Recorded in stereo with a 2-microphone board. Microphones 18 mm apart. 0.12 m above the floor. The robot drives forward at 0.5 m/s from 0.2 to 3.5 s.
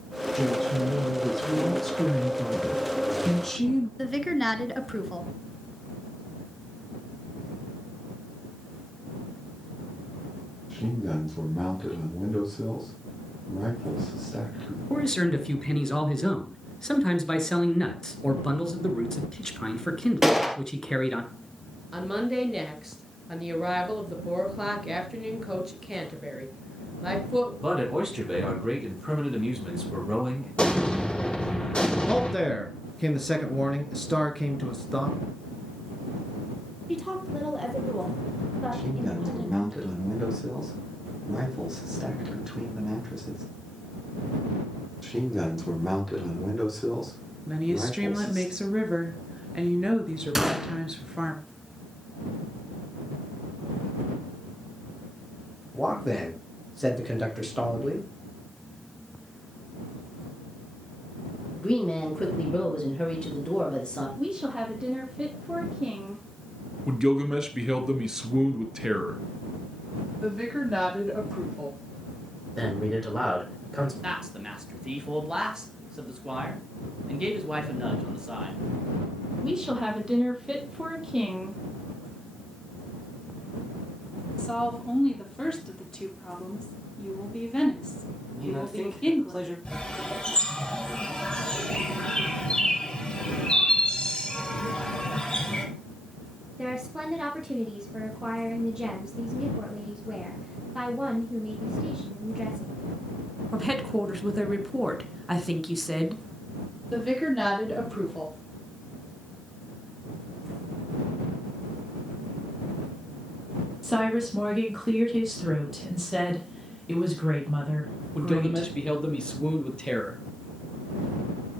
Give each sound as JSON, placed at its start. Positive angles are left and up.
{"t": 0.3, "sound": "a woman speaking", "side_deg": 20, "distance_m": 2.5}
{"t": 4.0, "sound": "a woman speaking", "side_deg": -5, "distance_m": 1.4}
{"t": 10.7, "sound": "a man speaking", "side_deg": 5, "distance_m": 4.5}
{"t": 14.9, "sound": "a man speaking", "side_deg": 35, "distance_m": 2.0}
{"t": 20.2, "sound": "a gunshot", "side_deg": -15, "distance_m": 2.5}
{"t": 21.9, "sound": "a woman speaking", "side_deg": -20, "distance_m": 2.5}
{"t": 27.6, "sound": "a man speaking", "side_deg": -35, "distance_m": 4.5}
{"t": 30.6, "sound": "an explosion", "side_deg": 65, "distance_m": 4.5}
{"t": 32.1, "sound": "a man speaking", "side_deg": 20, "distance_m": 1.6}
{"t": 36.9, "sound": "a woman speaking", "side_deg": -10, "distance_m": 3.0}
{"t": 38.7, "sound": "a man speaking", "side_deg": -35, "distance_m": 5.5}
{"t": 45.0, "sound": "a man speaking", "side_deg": -10, "distance_m": 7.0}
{"t": 47.5, "sound": "a woman speaking", "side_deg": -45, "distance_m": 2.5}
{"t": 50.4, "sound": "a gunshot", "side_deg": -25, "distance_m": 1.2}
{"t": 55.7, "sound": "a man speaking", "side_deg": 5, "distance_m": 4.5}
{"t": 61.6, "sound": "a woman speaking", "side_deg": 55, "distance_m": 3.0}
{"t": 64.2, "sound": "a woman speaking", "side_deg": -45, "distance_m": 2.0}
{"t": 66.9, "sound": "a man speaking", "side_deg": -35, "distance_m": 1.7}
{"t": 70.2, "sound": "a woman speaking", "side_deg": -45, "distance_m": 6.5}
{"t": 72.6, "sound": "a man speaking", "side_deg": 5, "distance_m": 6.5}
{"t": 74.0, "sound": "a man speaking", "side_deg": -45, "distance_m": 3.0}
{"t": 79.4, "sound": "a woman speaking", "side_deg": -35, "distance_m": 3.5}
{"t": 84.4, "sound": "a woman speaking", "side_deg": 45, "distance_m": 3.5}
{"t": 88.3, "sound": "a man speaking", "side_deg": -30, "distance_m": 5.0}
{"t": 89.7, "sound": "a bird", "side_deg": 60, "distance_m": 4.0}
{"t": 96.6, "sound": "a woman speaking", "side_deg": -35, "distance_m": 1.9}
{"t": 103.5, "sound": "a woman speaking", "side_deg": -5, "distance_m": 1.6}
{"t": 106.9, "sound": "a woman speaking", "side_deg": 15, "distance_m": 4.0}
{"t": 113.8, "sound": "a woman speaking", "side_deg": -15, "distance_m": 3.5}
{"t": 118.2, "sound": "a man speaking", "side_deg": 60, "distance_m": 2.5}